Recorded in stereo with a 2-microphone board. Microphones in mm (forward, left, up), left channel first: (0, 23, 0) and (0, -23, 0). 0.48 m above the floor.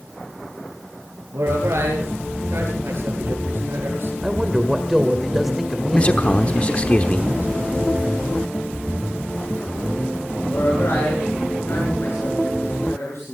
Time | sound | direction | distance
1.3 | a man speaking | 80° right | 10 m
4.2 | a man speaking | 5° right (ahead or behind) | 1.8 m
5.9 | a man speaking | 30° left (ahead or behind) | 0.9 m
10.5 | a man speaking | 65° left (ahead or behind) | 6.5 m